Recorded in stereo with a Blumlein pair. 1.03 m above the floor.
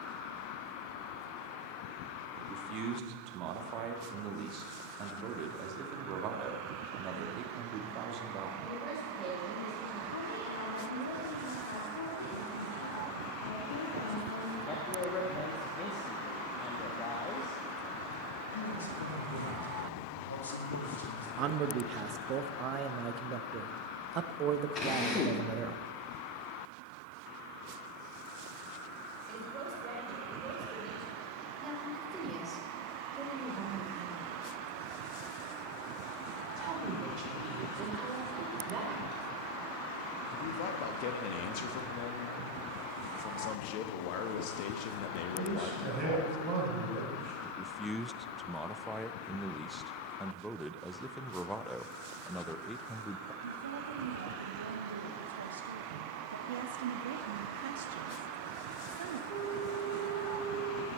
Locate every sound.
2.4 s a man speaking: 35° right, 1.7 m
8.6 s a woman speaking: 25° right, 4.5 m
10.1 s a woman speaking: 65° left, 1.6 m
14.7 s a man speaking: 30° left, 1.4 m
18.5 s a man speaking: 70° left, 2 m
21.4 s a man speaking: 35° right, 0.8 m
24.8 s a drill: 25° left, 2.5 m
29.3 s a woman speaking: 35° right, 4 m
31.6 s a woman speaking: 10° right, 3 m
36.6 s a woman speaking: 35° right, 3.5 m
40.3 s a man speaking: 45° left, 1.4 m
45.4 s a man speaking: 25° right, 6.5 m
47.4 s a man speaking: straight ahead, 0.5 m
53.4 s a woman speaking: 70° right, 1.3 m
56.5 s a woman speaking: 60° right, 0.7 m
59.3 s a ringtone: 55° right, 3.5 m